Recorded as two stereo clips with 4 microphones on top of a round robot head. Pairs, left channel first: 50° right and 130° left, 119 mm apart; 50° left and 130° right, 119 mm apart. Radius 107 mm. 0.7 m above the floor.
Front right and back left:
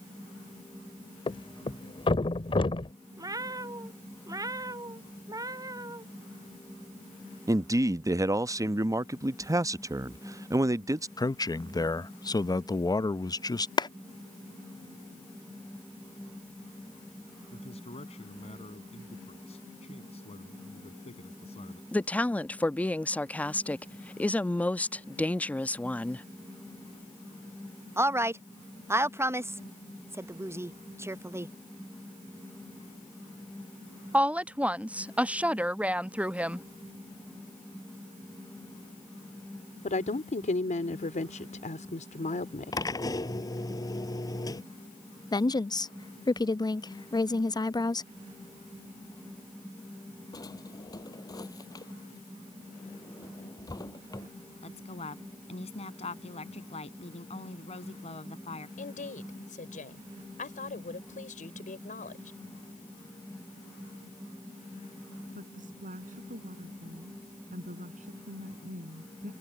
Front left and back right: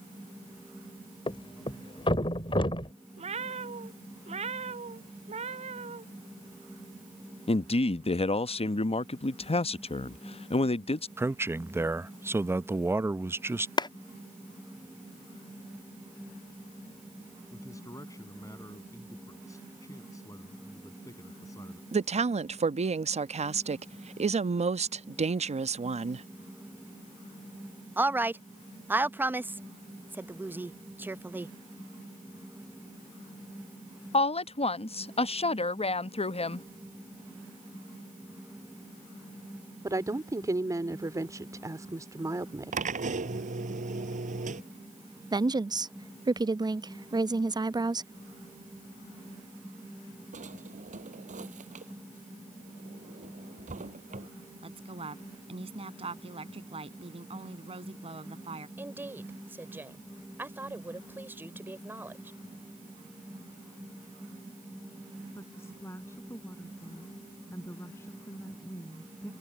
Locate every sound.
1.3 s a thud: straight ahead
3.2 s a cat meowing: 165° right
7.5 s a man speaking: 70° left
11.2 s a man speaking: 75° right
13.8 s a clap: straight ahead
17.5 s a man speaking: 15° right
21.9 s a woman speaking: 125° right
28.0 s a woman speaking: 175° left
34.1 s a woman speaking: 55° left
39.8 s a woman speaking: 65° right
42.7 s a drill: 115° right
45.3 s a woman speaking: 90° right
50.3 s a drawer: 110° right
54.6 s a woman speaking: 90° right
58.8 s a woman speaking: 55° right
65.3 s a woman speaking: 120° left